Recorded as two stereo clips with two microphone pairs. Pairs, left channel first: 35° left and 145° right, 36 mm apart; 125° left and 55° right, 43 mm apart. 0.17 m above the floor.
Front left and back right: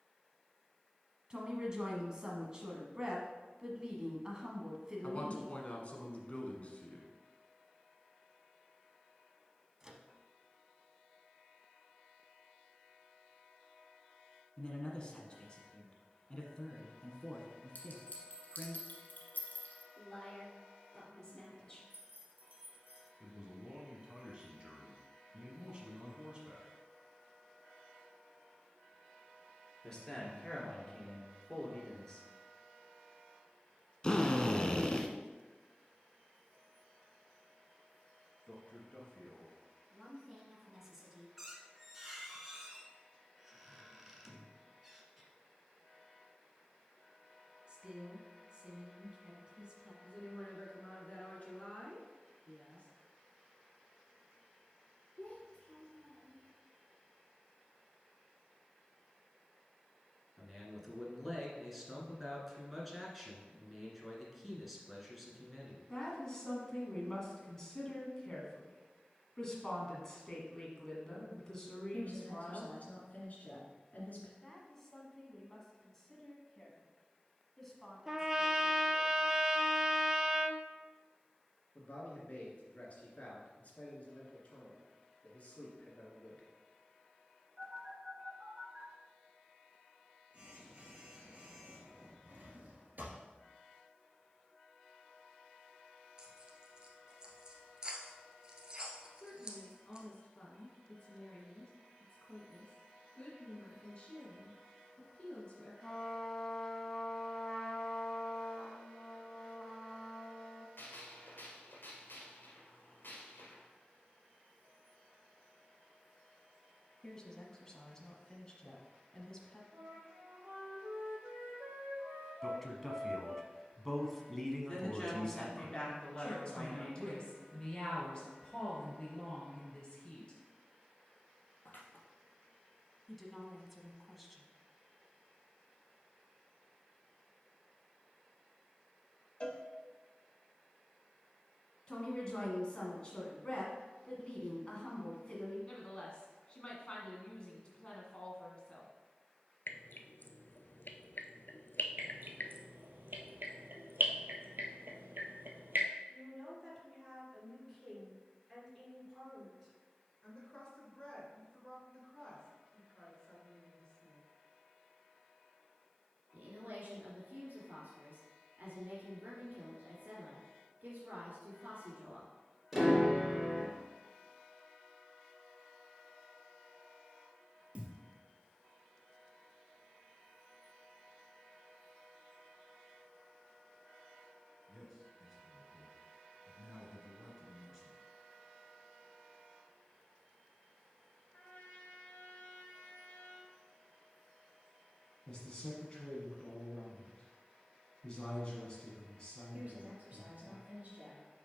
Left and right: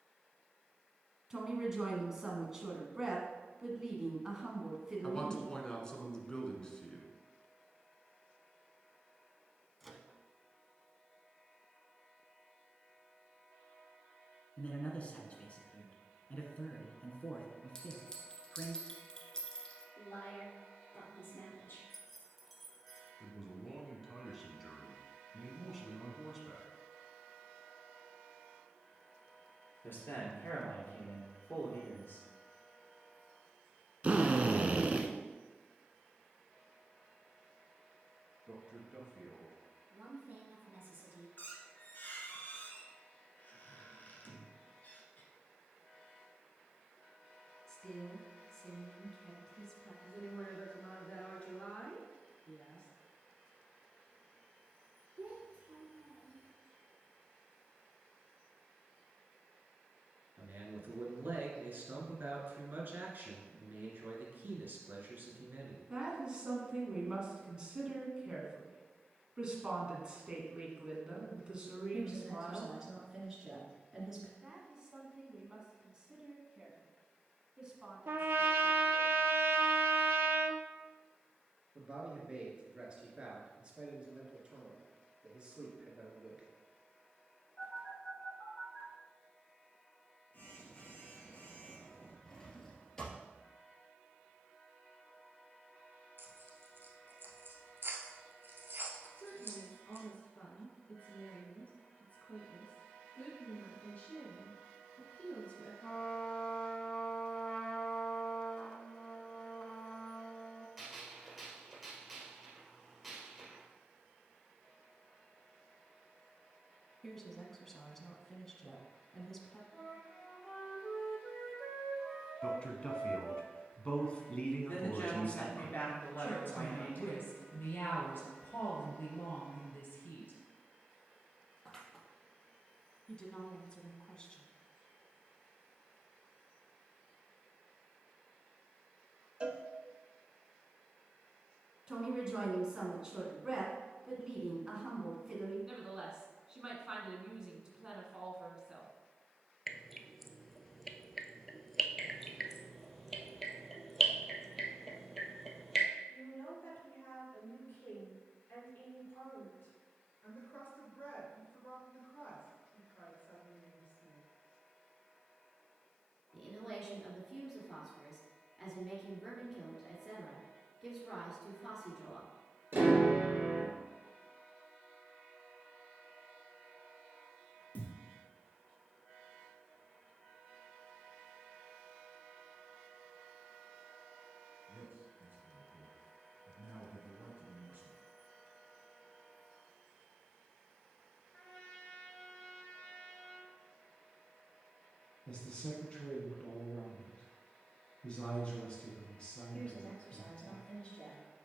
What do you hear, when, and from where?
1.3 s a woman speaking: 120° right, 1.1 m
5.0 s a man speaking: 65° left, 1.3 m
9.8 s a microwave: 155° right, 0.8 m
14.6 s a man speaking: 85° left, 1.3 m
17.8 s a clink: 55° left, 1.4 m
20.0 s a woman speaking: 105° left, 2.5 m
21.9 s keys jangling: 150° right, 1.3 m
23.2 s a man speaking: 150° right, 1.1 m
29.8 s a man speaking: 110° left, 3 m
34.0 s a drill: 20° right, 0.7 m
38.5 s a man speaking: 5° right, 2 m
39.9 s a woman speaking: 70° right, 2.0 m
41.4 s a squeak: 135° left, 1.3 m
47.7 s a woman speaking: 175° right, 1.4 m
50.0 s a woman speaking: 70° left, 2.0 m
55.2 s a child speaking: 25° right, 2 m
60.4 s a man speaking: 55° right, 1.9 m
65.9 s a woman speaking: 25° right, 1.7 m
71.9 s a woman speaking: 15° left, 2 m
74.4 s a woman speaking: 30° right, 1.5 m
78.1 s a trumpet: 70° right, 0.5 m
81.8 s a man speaking: straight ahead, 2.5 m
87.6 s a phone buzzing: 160° left, 3 m
92.2 s a drawer: 165° right, 2 m
96.2 s tearing paper: 80° right, 1.2 m
99.1 s a woman speaking: 90° left, 1.8 m
105.8 s a trumpet: 100° left, 0.8 m
110.8 s a gunshot: 25° left, 1.9 m
117.0 s a woman speaking: 60° left, 1.0 m
119.7 s a flute: 150° right, 1.6 m
122.4 s a man speaking: 120° left, 1.2 m
124.7 s a woman speaking: 95° left, 2.5 m
126.2 s a woman speaking: 100° left, 3 m
131.7 s scissors: 40° left, 1.4 m
133.1 s a woman speaking: 130° left, 1.1 m
139.4 s a cowbell: 10° right, 0.6 m
141.9 s a woman speaking: 5° right, 1.9 m
145.7 s a woman speaking: straight ahead, 1.6 m
149.7 s dripping: 35° left, 0.6 m
152.0 s dripping: 155° right, 1.0 m
156.1 s a woman speaking: 135° left, 3 m
160.2 s a woman speaking: 95° left, 2.5 m
166.3 s a woman speaking: 145° right, 2 m
172.7 s a piano: 65° right, 2.5 m
177.8 s a thud: 160° left, 1.7 m
184.7 s a man speaking: 55° right, 3 m
191.3 s a trumpet: 50° left, 2 m
195.3 s a man speaking: 85° left, 1.5 m
199.5 s a woman speaking: 175° left, 3 m